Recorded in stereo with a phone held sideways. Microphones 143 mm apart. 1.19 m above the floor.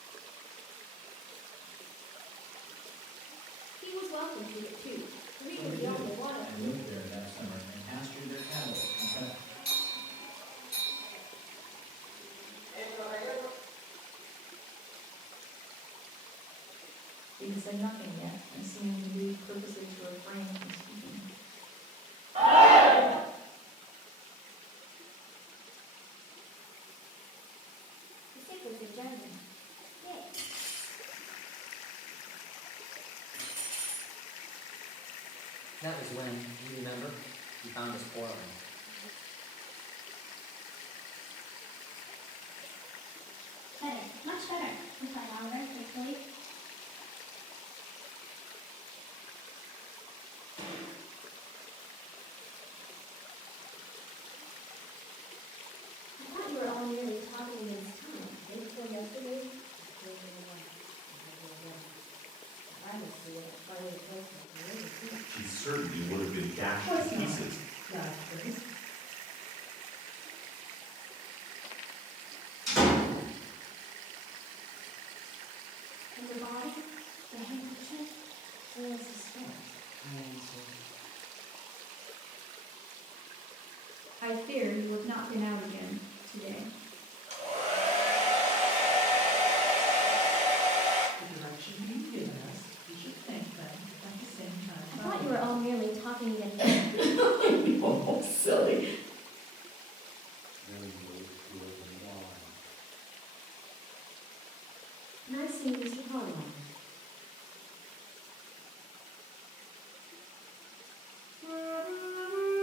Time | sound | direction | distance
3.8 | a woman speaking | 50° left (ahead or behind) | 0.5 m
5.5 | a man speaking | 50° right (ahead or behind) | 1.4 m
8.4 | a bell | 5° right (ahead or behind) | 1.8 m
17.4 | a woman speaking | 20° right (ahead or behind) | 1.4 m
22.4 | a shout | 45° right (ahead or behind) | 0.7 m
28.4 | a woman speaking | 20° right (ahead or behind) | 0.7 m
30.3 | cutlery clinking | 30° left (ahead or behind) | 0.9 m
35.8 | a man speaking | 20° left (ahead or behind) | 0.5 m
43.8 | a woman speaking | 20° right (ahead or behind) | 1.1 m
50.6 | a gunshot | 35° left (ahead or behind) | 1.2 m
56.2 | a woman speaking | 30° left (ahead or behind) | 0.9 m
58.4 | a woman speaking | 60° left (ahead or behind) | 0.8 m
65.3 | a man speaking | 30° right (ahead or behind) | 1.4 m
66.6 | a woman speaking | 45° right (ahead or behind) | 1.0 m
72.7 | a door slam | centre (ahead or behind) | 1.1 m
76.2 | a woman speaking | 35° right (ahead or behind) | 1.3 m
78.7 | a woman speaking | 45° left (ahead or behind) | 0.6 m
84.2 | a woman speaking | 60° right (ahead or behind) | 0.5 m
87.3 | a hair dryer | 50° right (ahead or behind) | 0.6 m
91.2 | a woman speaking | 5° right (ahead or behind) | 0.8 m
94.9 | a woman speaking | centre (ahead or behind) | 0.6 m
96.6 | a giggle | 45° left (ahead or behind) | 1.1 m
100.6 | a man speaking | 55° right (ahead or behind) | 1.0 m
105.2 | a woman speaking | 5° right (ahead or behind) | 1.3 m
111.4 | a flute | 40° right (ahead or behind) | 1.1 m